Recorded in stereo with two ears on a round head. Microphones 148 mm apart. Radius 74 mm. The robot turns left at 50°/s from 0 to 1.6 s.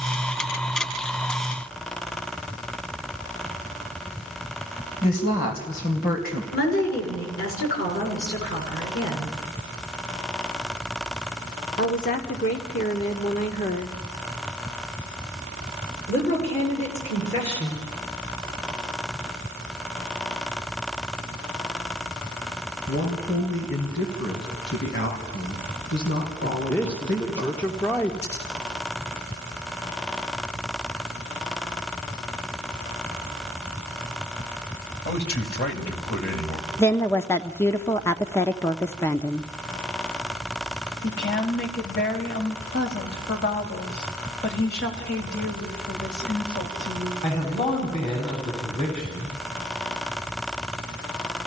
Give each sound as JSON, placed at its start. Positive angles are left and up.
{"t": 5.0, "sound": "a woman speaking", "side_deg": 60, "distance_m": 3.0}
{"t": 6.5, "sound": "a woman speaking", "side_deg": 60, "distance_m": 6.5}
{"t": 11.8, "sound": "a woman speaking", "side_deg": 50, "distance_m": 1.3}
{"t": 16.1, "sound": "a woman speaking", "side_deg": 45, "distance_m": 9.5}
{"t": 22.9, "sound": "a man speaking", "side_deg": 80, "distance_m": 3.5}
{"t": 26.4, "sound": "a man speaking", "side_deg": 15, "distance_m": 1.3}
{"t": 28.2, "sound": "scissors", "side_deg": 65, "distance_m": 6.0}
{"t": 35.0, "sound": "a man speaking", "side_deg": 60, "distance_m": 3.0}
{"t": 36.8, "sound": "a woman speaking", "side_deg": 15, "distance_m": 0.7}
{"t": 41.0, "sound": "a woman speaking", "side_deg": 65, "distance_m": 3.5}
{"t": 47.2, "sound": "a man speaking", "side_deg": 35, "distance_m": 4.0}